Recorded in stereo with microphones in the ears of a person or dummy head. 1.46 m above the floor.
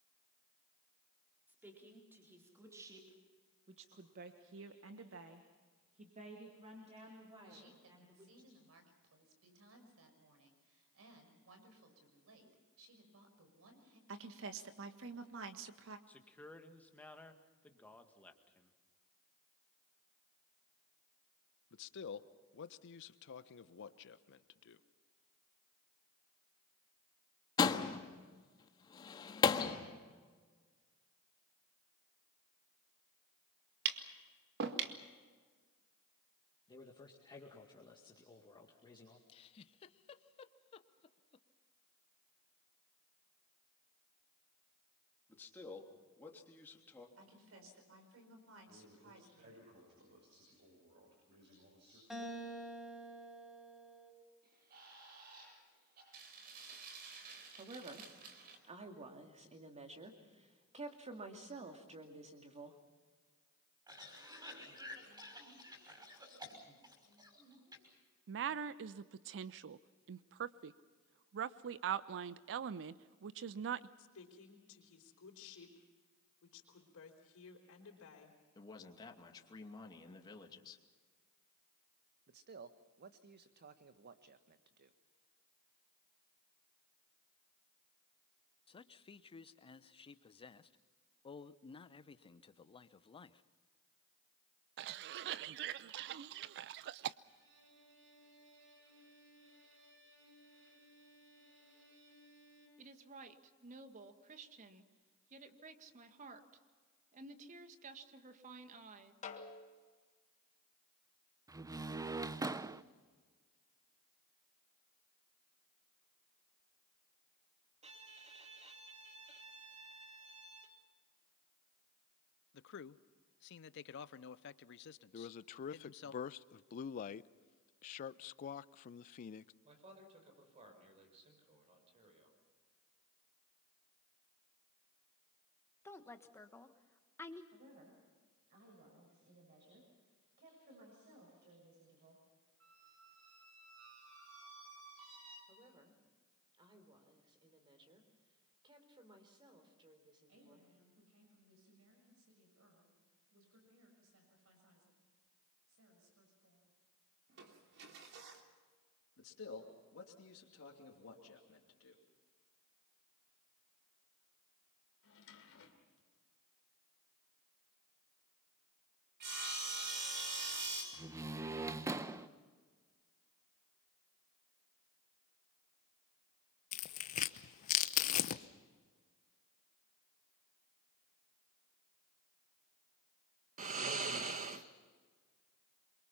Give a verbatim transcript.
Speaking to his good ship, which could both hear and obey, he bade it run down the way. The sheep had been seen in the marketplace betimes that morning, and, wonderful to relate, she had bought the one... I confess that my frame of mind surprised... Secured in this manner, the gods left him. But still, what's the use of talking of what Jeff meant to do? They were the first agriculturalists of the old world, raising all... But still, what's the use of talking... I confess that my frame of mind surprised me. Agriculturalists of the old world, raising all the circles... However, I was, in a measure, kept for myself during this interval. Matter is the potential, imperfect, roughly outlined element which is not... Speaking to his good ship, which could both hear and obey. There wasn't that much free money in the villages. But still, what's the use of talking of what Jeff meant to do? Such features as she possessed owe not everything to the light of life. It is right, noble, Christian, yet it breaks my heart, and the tears gush to her fine eyes. The crew, seeing that they could offer no effective resistance... There was a terrific burst of blue light, a sharp squawk from the Phoenix. My father took up a farm near Lake Simcoe in Ontario. Don't let's gurgle. I mean... However, I was, in a measure, kept for myself during this interval. However, I was, in a measure, kept for myself during this interval. Abraham, who came from the Sumerian city of Ur, was prepared to sacrifice Isaac, Sarah's firstborn. But still, what's the use of talking of what Jeff meant to do?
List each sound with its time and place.
1.5 s a woman speaking: 5° right (ahead or behind), 4.5 m; by 8.4 s 20° right (ahead or behind), 5.5 m
7.4 s a woman speaking: 85° right, 5.5 m
14.1 s a woman speaking: 75° right (ahead or behind), 1.9 m
16.1 s a man speaking: 10° left (ahead or behind), 1.7 m
21.7 s a man speaking: 70° left (ahead or behind), 1.2 m
27.6 s a door slam: 25° left (ahead or behind), 1.3 m
33.9 s tapping: 65° right (ahead or behind), 1.8 m
36.7 s a man speaking: 25° left (ahead or behind), 2 m
39.3 s a giggle: 35° left (ahead or behind), 1.0 m
45.3 s a man speaking: 15° left (ahead or behind), 3.5 m
47.2 s a woman speaking: 85° right, 5.5 m
48.7 s a man speaking: 55° right (ahead or behind), 6.5 m
52.1 s a guitar: 5° right (ahead or behind), 5 m
54.4 s a bird: 50° right (ahead or behind), 9 m
56.1 s dishes clattering: 55° right (ahead or behind), 4 m
57.6 s a woman speaking: 35° right (ahead or behind), 2.5 m
63.9 s a cough: 25° right (ahead or behind), 5.5 m
68.3 s a woman speaking: 65° right (ahead or behind), 0.7 m
74.0 s a woman speaking: 80° left, 4 m
78.5 s a man speaking: 25° left (ahead or behind), 2.5 m
82.3 s a man speaking: 55° right (ahead or behind), 1.3 m
88.7 s a man speaking: 30° left (ahead or behind), 0.7 m
94.8 s a cough: 60° right (ahead or behind), 0.5 m
97.2 s a violin: 70° right (ahead or behind), 6 m
102.8 s a woman speaking: 40° right (ahead or behind), 2 m
109.2 s a snare drum: 40° left (ahead or behind), 1.6 m
111.5 s a door slam: 20° right (ahead or behind), 0.5 m
117.8 s a violin: 35° right (ahead or behind), 1.5 m
122.5 s a man speaking: 65° left (ahead or behind), 0.8 m
125.1 s a man speaking: 45° left (ahead or behind), 0.6 m
129.6 s a man speaking: 35° right (ahead or behind), 6.5 m
135.8 s a woman speaking: 15° left (ahead or behind), 1.5 m
137.5 s a woman speaking: 55° right (ahead or behind), 6.5 m
142.6 s a squeak: 85° right, 9 m
145.5 s a woman speaking: 25° right (ahead or behind), 4 m
150.3 s a woman speaking: 85° right, 6 m
157.3 s crushing: 65° right (ahead or behind), 3 m
159.2 s a man speaking: 80° left, 3 m
165.0 s a drawer: 70° left (ahead or behind), 2.5 m
169.2 s sawing: 60° right (ahead or behind), 5.5 m
170.9 s a door slam: 15° right (ahead or behind), 0.9 m
176.7 s tearing paper: 45° left (ahead or behind), 0.7 m
183.6 s snoring: 40° right (ahead or behind), 1.1 m